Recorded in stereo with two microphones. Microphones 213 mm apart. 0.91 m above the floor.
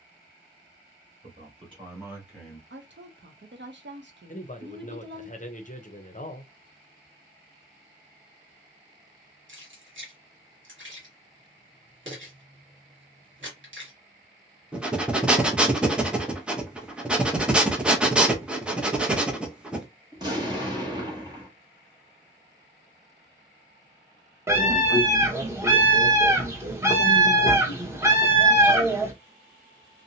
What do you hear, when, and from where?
1.2 s a man speaking: 40° right (ahead or behind), 1.6 m; by 2.6 s 10° left (ahead or behind), 1.4 m
2.7 s a woman speaking: 60° right (ahead or behind), 0.7 m
4.3 s a man speaking: 40° left (ahead or behind), 0.6 m
9.5 s keys jangling: 70° right (ahead or behind), 1.2 m
14.7 s breathing: 5° right (ahead or behind), 0.5 m
20.1 s an explosion: 20° right (ahead or behind), 1.0 m
24.5 s a scream: 10° right (ahead or behind), 0.9 m